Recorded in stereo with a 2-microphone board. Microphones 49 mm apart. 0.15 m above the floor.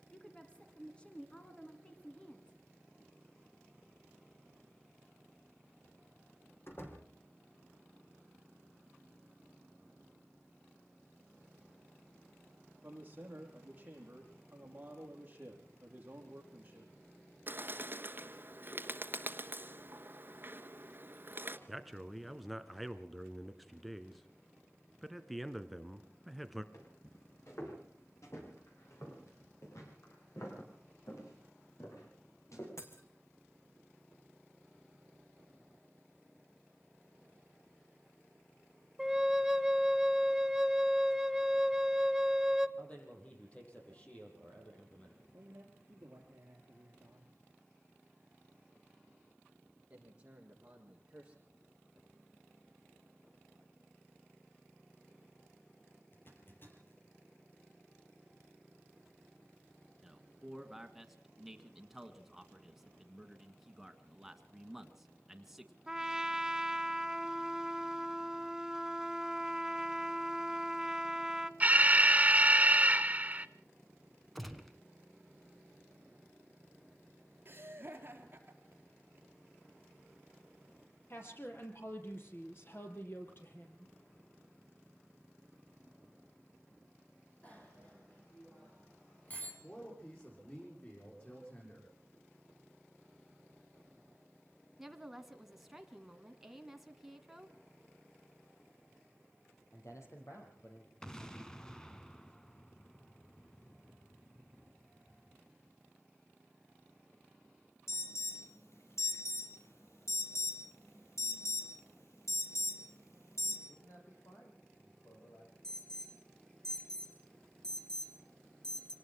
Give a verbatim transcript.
You could rub soot from the chimney all over my face and hands. From the center of the chamber hung a model of a ship of his own workmanship. Naturally, I was not idle during the next few days, but at the end of them, I had learned. How then will he who takes up a shield or other implement? Then he turned upon me, cursing. Four of our best native intelligence operatives have been murdered in Kigar in the last three months, and six... Castor and Polydeuces held the yoke to him. Boil a piece of lean veal till tender. Nevertheless, it was a striking moment, eh, Messer Pietro? And Denniston Brown put it. Wouldn't that be fine?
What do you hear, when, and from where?
0.1 s a woman speaking: 20° left (ahead or behind), 1.7 m
6.7 s a door slam: 45° left (ahead or behind), 4.5 m
12.8 s a man speaking: 30° right (ahead or behind), 5.5 m
17.5 s a bird: 45° right (ahead or behind), 1.1 m
21.7 s a man speaking: centre (ahead or behind), 1.4 m
26.7 s footsteps: 60° left (ahead or behind), 10 m; by 32.7 s 85° left, 10.5 m
32.8 s breaking glass: 70° left (ahead or behind), 3 m
39.0 s a flute: 10° right (ahead or behind), 0.9 m
42.8 s a man speaking: 30° left (ahead or behind), 6 m
45.3 s a man speaking: 45° right (ahead or behind), 3 m
49.9 s a man speaking: 25° right (ahead or behind), 6.5 m
56.1 s a zipper: 45° left (ahead or behind), 4.5 m
60.0 s a man speaking: 5° right (ahead or behind), 1.8 m
65.9 s a trumpet: 10° right (ahead or behind), 0.7 m
71.6 s an alarm: 30° right (ahead or behind), 0.8 m
74.3 s a gunshot: centre (ahead or behind), 1.3 m
77.5 s laughter: 40° right (ahead or behind), 4 m
81.1 s a woman speaking: 50° left (ahead or behind), 4 m
87.4 s a bicycle bell: 30° left (ahead or behind), 4.5 m
89.6 s a man speaking: 35° left (ahead or behind), 8 m
94.8 s a woman speaking: 5° right (ahead or behind), 1.7 m
99.7 s a man speaking: 75° left (ahead or behind), 5 m
101.0 s an explosion: 15° left (ahead or behind), 1.3 m
107.9 s an alarm: 70° left (ahead or behind), 4.5 m
113.7 s a man speaking: 70° left (ahead or behind), 7 m
115.6 s an alarm: 15° left (ahead or behind), 2 m